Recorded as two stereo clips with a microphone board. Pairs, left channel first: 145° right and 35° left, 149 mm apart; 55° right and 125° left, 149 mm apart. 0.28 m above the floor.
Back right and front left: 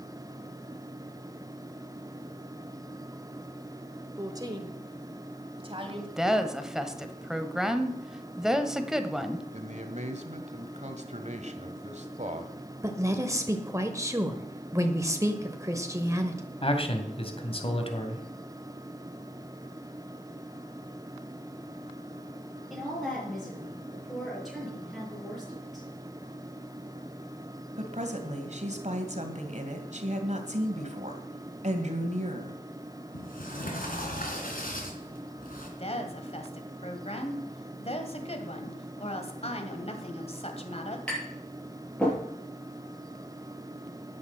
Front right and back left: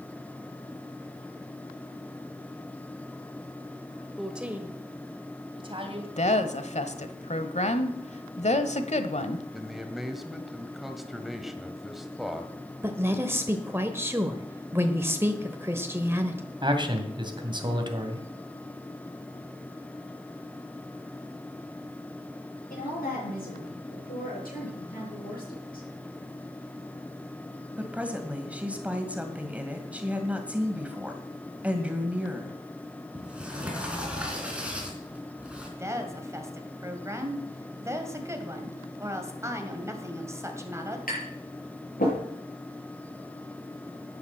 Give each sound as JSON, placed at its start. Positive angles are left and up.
{"t": 4.2, "sound": "a woman speaking", "azimuth_deg": 35, "distance_m": 1.3}
{"t": 6.2, "sound": "a woman speaking", "azimuth_deg": -50, "distance_m": 1.2}
{"t": 9.5, "sound": "a man speaking", "azimuth_deg": 35, "distance_m": 1.5}
{"t": 12.8, "sound": "a woman speaking", "azimuth_deg": 75, "distance_m": 1.1}
{"t": 16.6, "sound": "a man speaking", "azimuth_deg": 175, "distance_m": 2.5}
{"t": 22.7, "sound": "a woman speaking", "azimuth_deg": -55, "distance_m": 9.0}
{"t": 27.8, "sound": "a woman speaking", "azimuth_deg": 45, "distance_m": 2.0}
{"t": 33.1, "sound": "a sliding door", "azimuth_deg": -155, "distance_m": 3.0}
{"t": 35.8, "sound": "a woman speaking", "azimuth_deg": -170, "distance_m": 2.0}
{"t": 41.1, "sound": "tapping", "azimuth_deg": -65, "distance_m": 8.0}